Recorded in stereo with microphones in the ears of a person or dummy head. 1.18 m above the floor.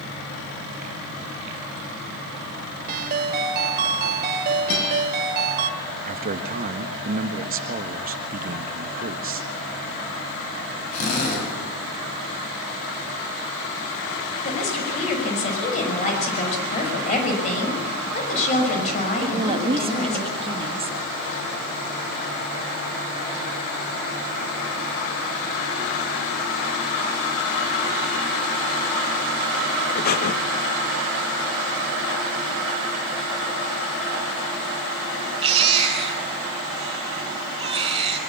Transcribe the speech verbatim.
After a time, the number of scholars began to increase. But Mister Peterkin said he didn't like to go to her for everything. Let the children try and let me spend their plans.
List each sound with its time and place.
2.9 s a ringtone: 45° right (ahead or behind), 1.8 m
4.7 s a guitar: 65° left (ahead or behind), 6.5 m
6.0 s a man speaking: 45° right (ahead or behind), 1.3 m
10.9 s a drill: 55° left (ahead or behind), 9 m
14.4 s a woman speaking: 45° left (ahead or behind), 5.5 m
19.2 s a woman speaking: 30° right (ahead or behind), 1.6 m
29.9 s breathing: 45° left (ahead or behind), 1.1 m
35.4 s a baby crying: 25° right (ahead or behind), 4.5 m